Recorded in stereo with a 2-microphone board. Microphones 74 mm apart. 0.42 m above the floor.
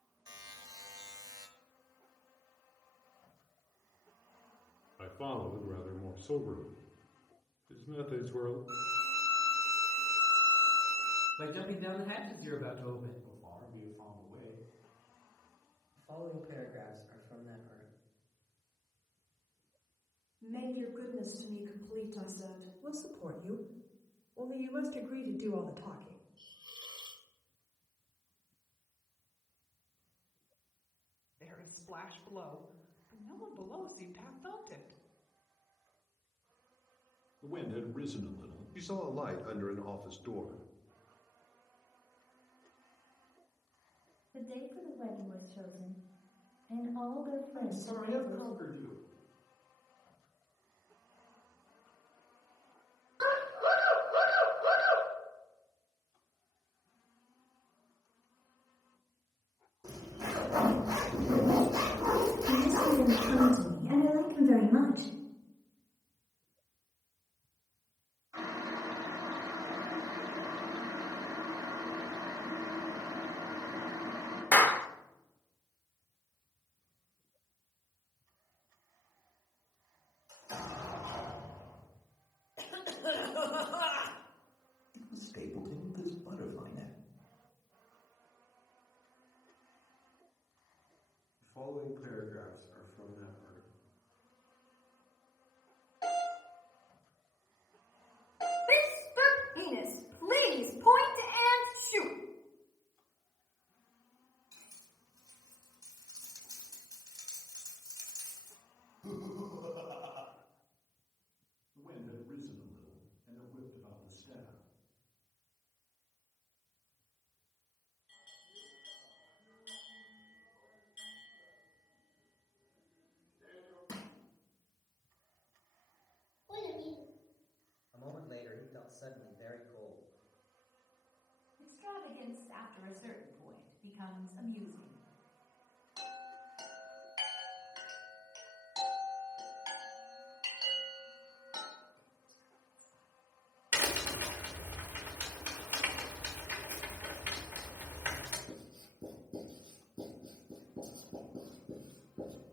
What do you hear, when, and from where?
0.3 s a buzzer: 60° right (ahead or behind), 0.8 m
5.0 s a man speaking: 20° left (ahead or behind), 0.8 m
8.7 s a violin: 50° right (ahead or behind), 2 m
11.4 s a man speaking: 35° left (ahead or behind), 1.5 m
13.2 s a man speaking: 65° right (ahead or behind), 2.5 m
16.0 s a man speaking: 50° right (ahead or behind), 1.9 m
20.4 s a woman speaking: 35° right (ahead or behind), 3.5 m
22.8 s a woman speaking: 50° right (ahead or behind), 1.3 m
26.4 s a hiss: 80° right, 0.8 m
31.4 s a woman speaking: 20° left (ahead or behind), 0.9 m
37.4 s a man speaking: 10° right (ahead or behind), 1.2 m
38.8 s a man speaking: 10° right (ahead or behind), 0.8 m
44.3 s a woman speaking: 25° right (ahead or behind), 2.5 m
47.5 s a man speaking: 55° left (ahead or behind), 2.5 m
53.2 s a scream: 70° right (ahead or behind), 3.5 m
59.8 s a zipper: 60° right (ahead or behind), 3.5 m
62.5 s a woman speaking: 40° right (ahead or behind), 4 m
68.3 s boiling: 55° right (ahead or behind), 3 m
74.5 s a clap: 20° left (ahead or behind), 0.6 m
80.3 s an explosion: 55° right (ahead or behind), 4 m
82.6 s a cough: 40° left (ahead or behind), 1.2 m
84.9 s a man speaking: 45° left (ahead or behind), 1.6 m
91.4 s a man speaking: 40° left (ahead or behind), 2 m
96.0 s a doorbell: 60° left (ahead or behind), 3 m
98.7 s a shout: 35° left (ahead or behind), 1.0 m
104.5 s cutlery clinking: 60° right (ahead or behind), 1.7 m
109.0 s laughter: 70° right (ahead or behind), 2 m
111.8 s a man speaking: 40° right (ahead or behind), 3.5 m
118.1 s a bell: 20° right (ahead or behind), 2.5 m
123.9 s crushing: 55° left (ahead or behind), 2 m
126.5 s a child speaking: 70° left (ahead or behind), 2.5 m
127.9 s a man speaking: 60° left (ahead or behind), 1.8 m
131.6 s a woman speaking: 35° right (ahead or behind), 3 m
136.0 s a chime: 70° right (ahead or behind), 2.5 m
142.0 s whispering: 75° right (ahead or behind), 4 m
143.7 s a crack: 25° right (ahead or behind), 1.3 m
148.5 s writing: 75° right (ahead or behind), 3 m